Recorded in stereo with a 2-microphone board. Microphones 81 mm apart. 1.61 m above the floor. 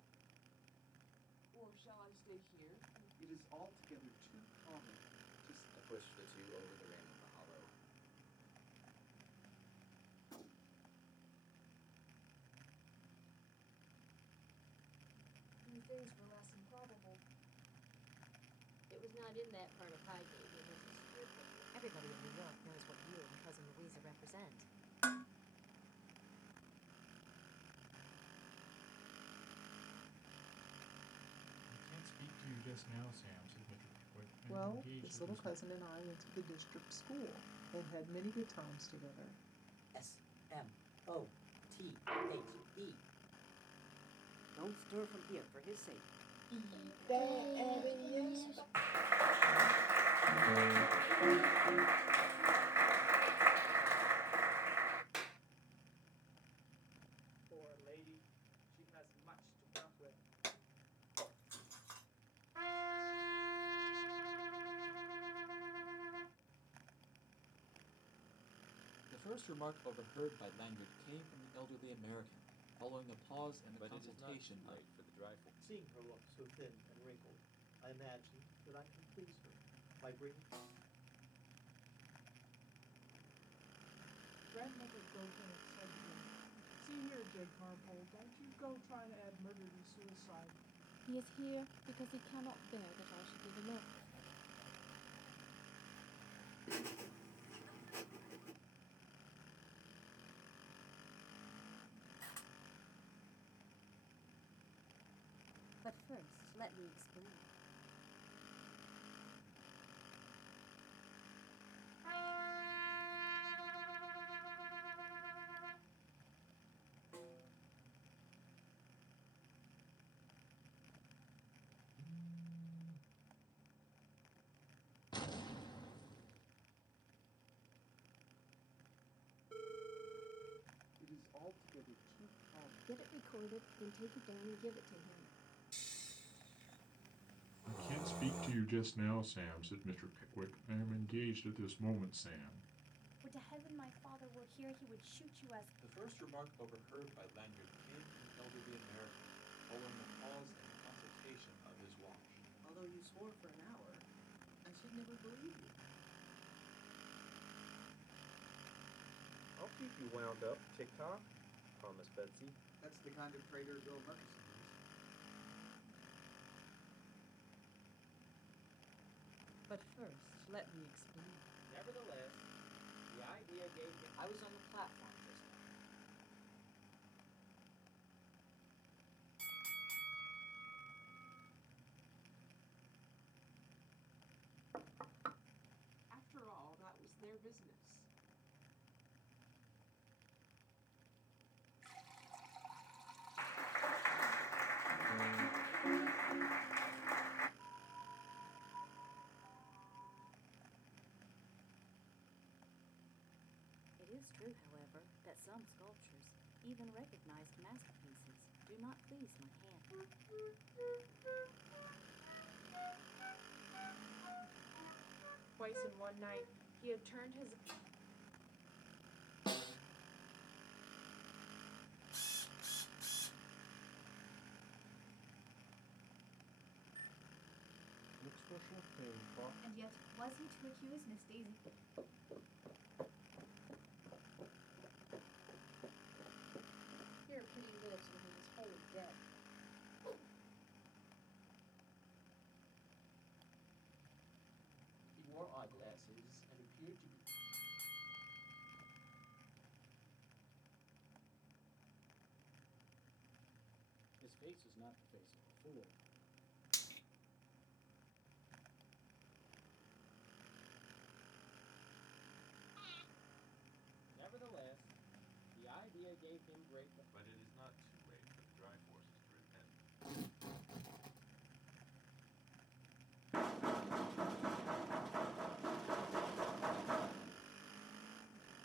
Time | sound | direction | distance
1.5 | a woman speaking | 85° left | 1.9 m
3.2 | a man speaking | 25° left (ahead or behind) | 4.5 m
5.7 | a man speaking | 20° left (ahead or behind) | 1.6 m
10.2 | a gunshot | 45° left (ahead or behind) | 1.4 m
15.7 | a woman speaking | 80° left | 2 m
18.9 | a woman speaking | 15° left (ahead or behind) | 1.2 m
21.7 | a woman speaking | 30° right (ahead or behind) | 0.8 m
25.0 | dishes clattering | 25° left (ahead or behind) | 0.6 m
31.7 | a man speaking | 40° left (ahead or behind) | 5 m
34.5 | a woman speaking | 45° left (ahead or behind) | 0.8 m
39.9 | a man speaking | 40° left (ahead or behind) | 2.5 m
42.1 | a clunk | 5° right (ahead or behind) | 0.7 m
44.6 | a man speaking | 15° right (ahead or behind) | 0.7 m
46.5 | singing | 65° left (ahead or behind) | 1.6 m
48.7 | a clap | 30° right (ahead or behind) | 0.8 m
55.1 | a clap | 5° right (ahead or behind) | 0.8 m
57.5 | a woman speaking | 40° left (ahead or behind) | 5 m
59.8 | breaking glass | 30° left (ahead or behind) | 3.5 m
62.5 | a trumpet | 45° right (ahead or behind) | 0.7 m
69.1 | a man speaking | 75° left (ahead or behind) | 1.3 m
73.8 | a man speaking | 60° left (ahead or behind) | 0.7 m
75.6 | a man speaking | 35° left (ahead or behind) | 3 m
80.5 | a snare drum | 50° left (ahead or behind) | 2.5 m
84.5 | a woman speaking | 50° left (ahead or behind) | 4 m
91.1 | a woman speaking | 70° left (ahead or behind) | 0.6 m
93.9 | writing | 20° left (ahead or behind) | 2.5 m
96.7 | laughter | 30° left (ahead or behind) | 1.6 m
102.2 | a camera shutter | 40° left (ahead or behind) | 2.5 m
105.8 | a woman speaking | 40° left (ahead or behind) | 0.8 m
112.0 | a trumpet | 50° left (ahead or behind) | 3 m
117.1 | a snare drum | 25° left (ahead or behind) | 2 m
121.9 | a phone buzzing | 5° left (ahead or behind) | 1.1 m
125.1 | an explosion | 65° left (ahead or behind) | 0.7 m
129.5 | a phone ringing | 10° left (ahead or behind) | 1.1 m
131.0 | a man speaking | 50° left (ahead or behind) | 1.2 m
132.9 | a woman speaking | 50° left (ahead or behind) | 1.1 m
135.7 | snoring | 10° left (ahead or behind) | 1.5 m
137.7 | a man speaking | 20° left (ahead or behind) | 3.5 m
143.2 | a woman speaking | centre (ahead or behind) | 1.2 m
145.8 | a man speaking | 30° left (ahead or behind) | 4.5 m
152.6 | a man speaking | 30° left (ahead or behind) | 3 m
159.6 | a man speaking | 15° right (ahead or behind) | 1.1 m
162.8 | a man speaking | 40° left (ahead or behind) | 5 m
169.7 | a woman speaking | 10° right (ahead or behind) | 1.2 m
171.7 | a man speaking | 10° left (ahead or behind) | 5 m
174.2 | a man speaking | 50° left (ahead or behind) | 2 m
179.4 | a bell | 15° left (ahead or behind) | 3.5 m
184.7 | knocking | 25° right (ahead or behind) | 1.0 m
186.1 | a woman speaking | 15° left (ahead or behind) | 3 m
191.8 | a running tap | 5° left (ahead or behind) | 0.9 m
193.4 | a clap | 35° left (ahead or behind) | 0.7 m
197.6 | a piano | 15° left (ahead or behind) | 3 m
204.0 | a woman speaking | 20° right (ahead or behind) | 0.9 m
209.9 | a flute | 45° left (ahead or behind) | 2 m
215.6 | a woman speaking | 25° left (ahead or behind) | 1.9 m
217.7 | chopping | 25° left (ahead or behind) | 3.5 m
219.5 | a snare drum | 65° left (ahead or behind) | 0.7 m
222.1 | a drill | 45° left (ahead or behind) | 1.5 m
226.8 | a microwave | 70° left (ahead or behind) | 1.9 m
228.2 | a man speaking | 75° left (ahead or behind) | 1.1 m
229.6 | a woman speaking | 15° left (ahead or behind) | 3.5 m
231.7 | footsteps | 10° left (ahead or behind) | 1.8 m
237.3 | a woman speaking | 55° left (ahead or behind) | 3 m
240.0 | a whoosh | 60° left (ahead or behind) | 1.3 m
245.2 | a woman speaking | 50° left (ahead or behind) | 3.5 m
247.3 | a bell | 20° left (ahead or behind) | 0.9 m
254.2 | a man speaking | 85° left | 1.7 m
256.7 | frying | 40° left (ahead or behind) | 0.6 m
262.8 | breathing | 10° left (ahead or behind) | 2.5 m
264.1 | a man speaking | 75° left (ahead or behind) | 1.4 m
267.1 | a man speaking | 20° left (ahead or behind) | 5 m
270.0 | tearing paper | 55° left (ahead or behind) | 1.5 m
273.3 | knocking | centre (ahead or behind) | 0.6 m